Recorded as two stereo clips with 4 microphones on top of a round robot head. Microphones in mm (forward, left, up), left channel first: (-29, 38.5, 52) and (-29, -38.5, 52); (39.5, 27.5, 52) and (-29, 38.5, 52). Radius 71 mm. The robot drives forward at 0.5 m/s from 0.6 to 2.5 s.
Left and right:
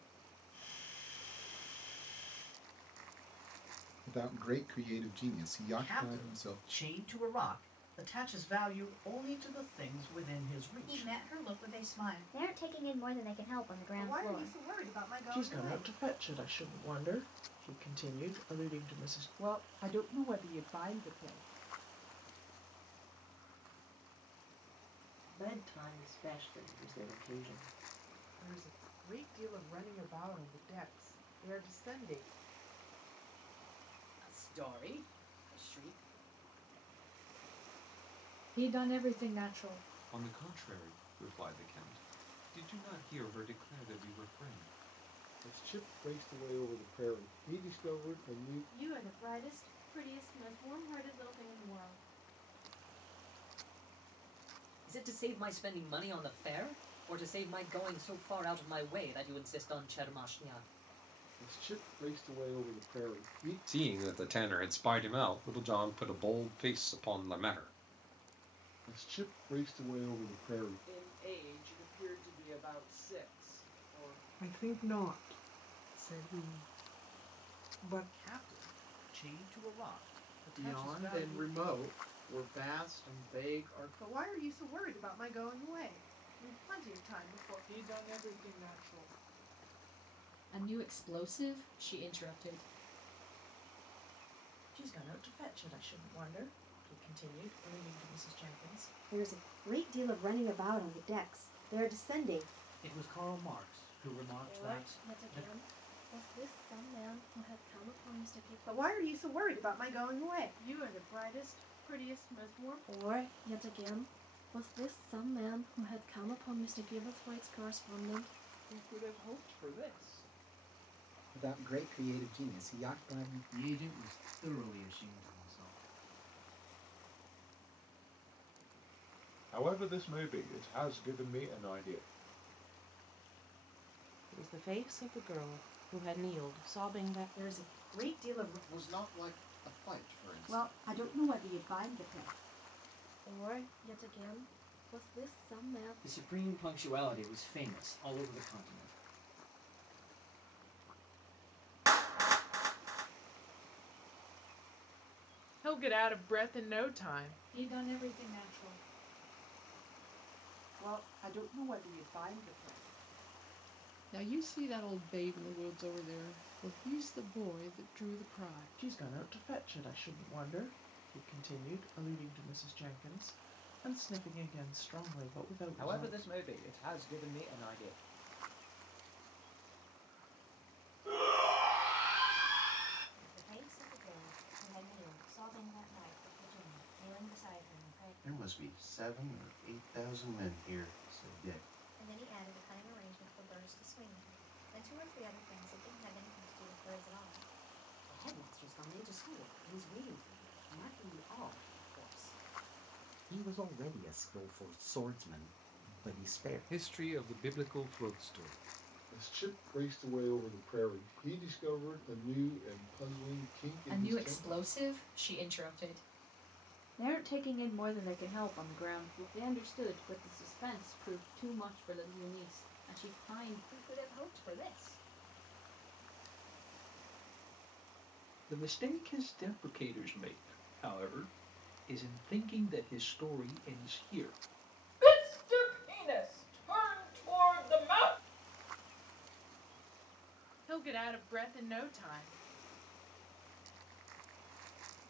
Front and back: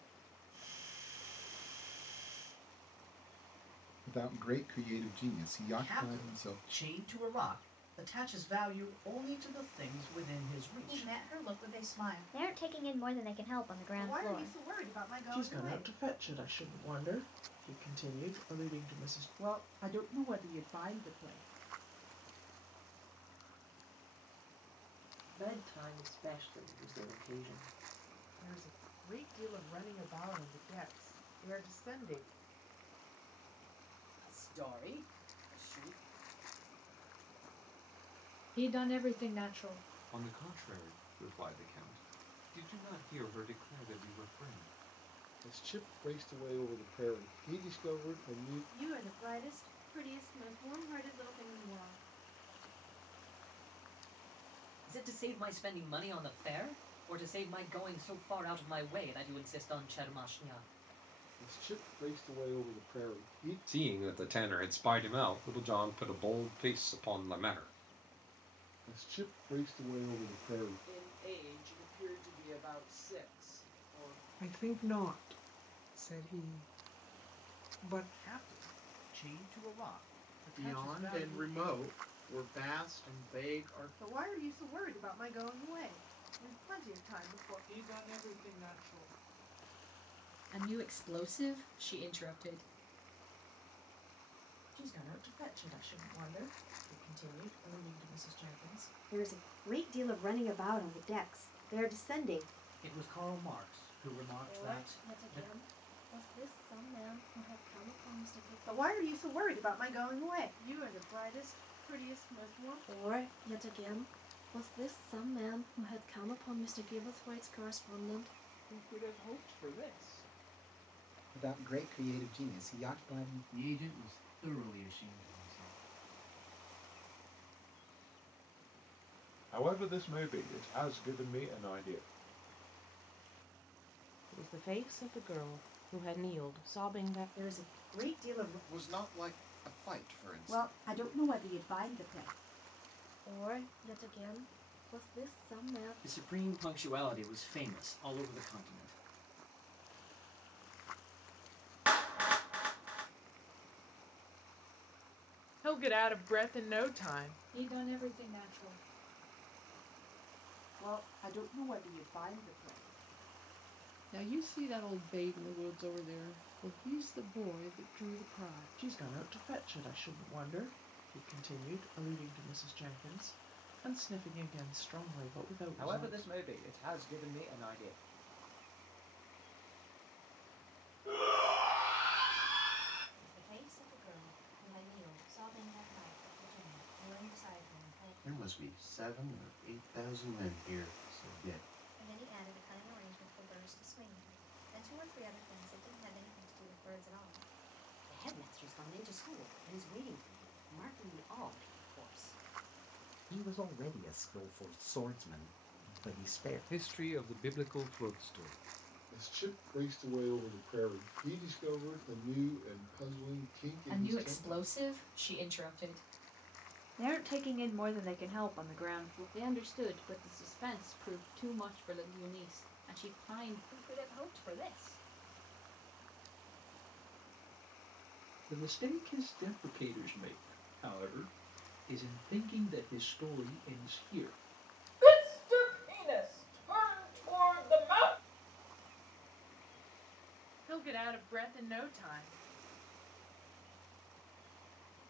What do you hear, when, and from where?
4.1 s a man speaking: 10° right, 0.8 m
5.8 s a man speaking: 155° left, 1.8 m
10.9 s a woman speaking: 160° right, 1.8 m
12.3 s a woman speaking: 55° left, 0.6 m
14.0 s a woman speaking: 115° right, 1.5 m
15.3 s a woman speaking: 160° right, 1.2 m
19.4 s a woman speaking: 155° right, 0.7 m
25.3 s a woman speaking: 145° left, 1.3 m
28.4 s a woman speaking: 40° right, 0.9 m
34.2 s a man speaking: 160° right, 1.0 m
38.6 s a woman speaking: 75° right, 0.8 m
40.1 s a man speaking: 170° left, 1.1 m
45.4 s a man speaking: 65° left, 0.6 m
48.7 s a woman speaking: 105° left, 1.2 m
54.9 s a man speaking: 130° right, 1.4 m
61.4 s a man speaking: 145° right, 1.2 m
63.7 s a man speaking: 160° right, 0.7 m
68.9 s a man speaking: 165° left, 0.9 m
70.9 s a woman speaking: 150° left, 1.5 m
74.4 s a woman speaking: 55° left, 0.7 m
78.1 s a man speaking: 10° right, 0.9 m
80.6 s a woman speaking: 95° right, 1.2 m
84.0 s a woman speaking: 170° right, 0.9 m
87.7 s a woman speaking: 110° right, 1.2 m
90.5 s a woman speaking: 75° left, 1.4 m
94.8 s a woman speaking: 170° right, 1.5 m
99.1 s a woman speaking: 90° right, 0.7 m
102.8 s a man speaking: 135° left, 1.2 m
104.5 s a woman speaking: 150° right, 1.2 m
108.7 s a woman speaking: 130° right, 1.1 m
110.6 s a woman speaking: 145° left, 1.4 m
112.9 s a woman speaking: 100° right, 0.8 m
118.7 s a woman speaking: 45° right, 0.8 m
121.3 s a man speaking: 85° right, 1.1 m
123.5 s a man speaking: 140° right, 2 m
129.5 s a man speaking: 35° left, 0.8 m
134.3 s a woman speaking: 25° right, 0.5 m
137.4 s a woman speaking: 160° left, 1.7 m
138.7 s a man speaking: 75° left, 0.9 m
140.5 s a woman speaking: 60° right, 1.2 m
143.3 s a woman speaking: 40° left, 0.7 m
146.0 s a man speaking: 70° left, 1.3 m
151.9 s a clap: 125° right, 0.5 m
155.6 s a woman speaking: 35° left, 0.5 m
157.5 s a woman speaking: 145° left, 1.7 m
160.8 s a woman speaking: 50° right, 0.9 m
164.1 s a woman speaking: 160° left, 0.5 m
168.8 s a woman speaking: 125° left, 0.7 m
175.8 s a man speaking: 140° left, 0.8 m
181.1 s a shout: 145° right, 1.8 m
183.2 s a woman speaking: 150° left, 1.9 m
188.2 s a man speaking: 140° right, 1.8 m
192.0 s a woman speaking: 155° left, 1.8 m
198.1 s a woman speaking: 90° left, 1.1 m
203.3 s a man speaking: 50° right, 0.6 m
206.7 s a man speaking: 15° right, 0.5 m
209.1 s a man speaking: 155° left, 1.6 m
213.9 s a woman speaking: 145° right, 1.8 m
217.0 s a woman speaking: 110° left, 0.8 m
219.3 s a woman speaking: 95° left, 0.9 m
223.7 s a woman speaking: 95° left, 1.4 m
228.5 s a man speaking: 175° left, 1.4 m
235.0 s a shout: 165° left, 1.9 m
240.7 s a woman speaking: 175° right, 0.9 m